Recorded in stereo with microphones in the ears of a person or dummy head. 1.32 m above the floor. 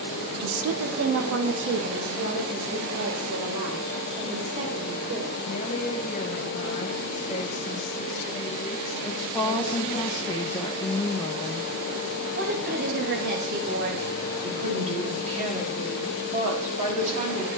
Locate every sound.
0.4 s a woman speaking: 75° right (ahead or behind), 0.8 m; by 5.3 s 45° right (ahead or behind), 4.5 m
5.5 s a woman speaking: 30° left (ahead or behind), 1.4 m
9.0 s a woman speaking: 10° left (ahead or behind), 0.7 m
12.4 s a woman speaking: 50° right (ahead or behind), 2 m
14.4 s a woman speaking: 50° right (ahead or behind), 3.5 m